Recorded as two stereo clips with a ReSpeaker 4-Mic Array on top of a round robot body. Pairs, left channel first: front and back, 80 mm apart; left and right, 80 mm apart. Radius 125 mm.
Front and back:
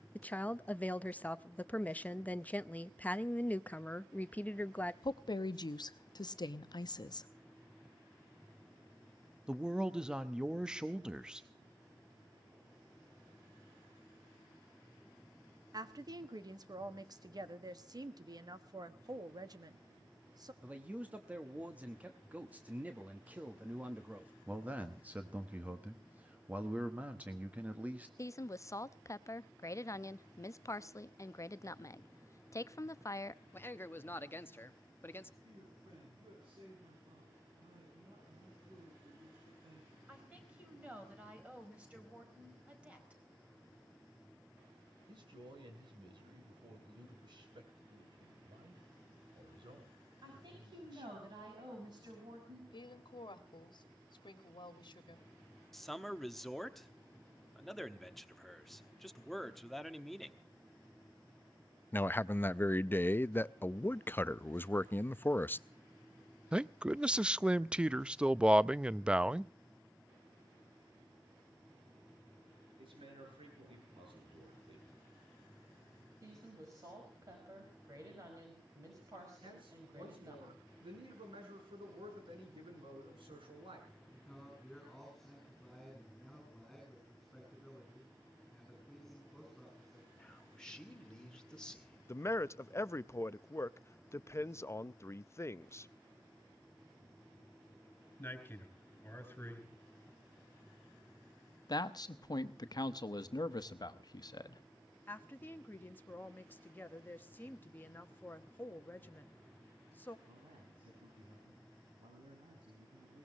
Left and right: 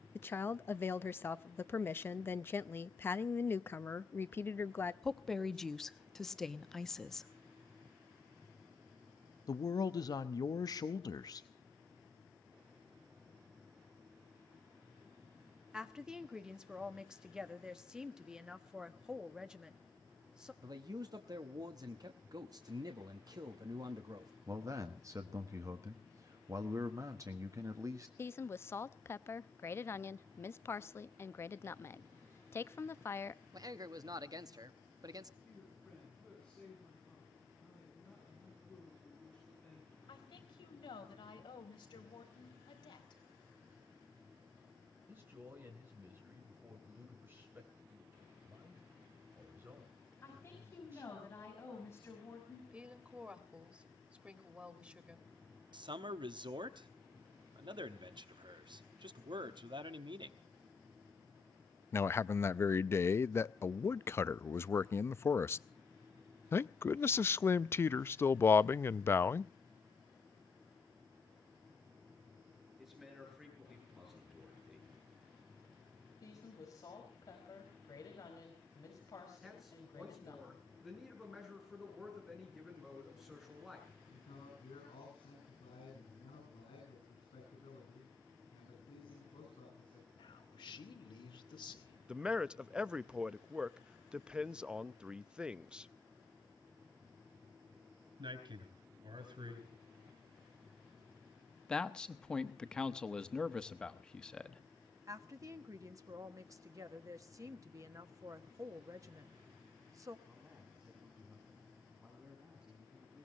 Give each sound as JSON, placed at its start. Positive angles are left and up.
{"t": 0.1, "sound": "a woman speaking", "azimuth_deg": 55, "distance_m": 0.8}
{"t": 5.0, "sound": "a woman speaking", "azimuth_deg": 5, "distance_m": 1.0}
{"t": 9.5, "sound": "a man speaking", "azimuth_deg": 105, "distance_m": 1.0}
{"t": 15.7, "sound": "a woman speaking", "azimuth_deg": -170, "distance_m": 1.6}
{"t": 20.6, "sound": "a man speaking", "azimuth_deg": -110, "distance_m": 1.2}
{"t": 24.5, "sound": "a man speaking", "azimuth_deg": -115, "distance_m": 1.6}
{"t": 28.2, "sound": "a woman speaking", "azimuth_deg": 40, "distance_m": 0.8}
{"t": 33.5, "sound": "a man speaking", "azimuth_deg": -60, "distance_m": 1.1}
{"t": 35.4, "sound": "a man speaking", "azimuth_deg": 170, "distance_m": 8.0}
{"t": 40.1, "sound": "a woman speaking", "azimuth_deg": 105, "distance_m": 4.5}
{"t": 45.1, "sound": "a man speaking", "azimuth_deg": -155, "distance_m": 3.0}
{"t": 50.2, "sound": "a woman speaking", "azimuth_deg": 150, "distance_m": 6.5}
{"t": 52.7, "sound": "a woman speaking", "azimuth_deg": -15, "distance_m": 1.8}
{"t": 55.7, "sound": "a man speaking", "azimuth_deg": -85, "distance_m": 1.3}
{"t": 61.9, "sound": "a man speaking", "azimuth_deg": 50, "distance_m": 0.6}
{"t": 66.5, "sound": "a man speaking", "azimuth_deg": 115, "distance_m": 0.6}
{"t": 72.8, "sound": "a man speaking", "azimuth_deg": -175, "distance_m": 9.5}
{"t": 76.2, "sound": "a woman speaking", "azimuth_deg": 135, "distance_m": 5.0}
{"t": 79.4, "sound": "a man speaking", "azimuth_deg": -175, "distance_m": 8.0}
{"t": 84.1, "sound": "a man speaking", "azimuth_deg": 90, "distance_m": 9.0}
{"t": 90.2, "sound": "a man speaking", "azimuth_deg": 80, "distance_m": 2.5}
{"t": 92.1, "sound": "a man speaking", "azimuth_deg": -20, "distance_m": 0.6}
{"t": 98.2, "sound": "a man speaking", "azimuth_deg": -65, "distance_m": 4.5}
{"t": 101.7, "sound": "a man speaking", "azimuth_deg": 10, "distance_m": 1.3}
{"t": 105.1, "sound": "a woman speaking", "azimuth_deg": -60, "distance_m": 1.4}
{"t": 110.3, "sound": "a man speaking", "azimuth_deg": -170, "distance_m": 5.5}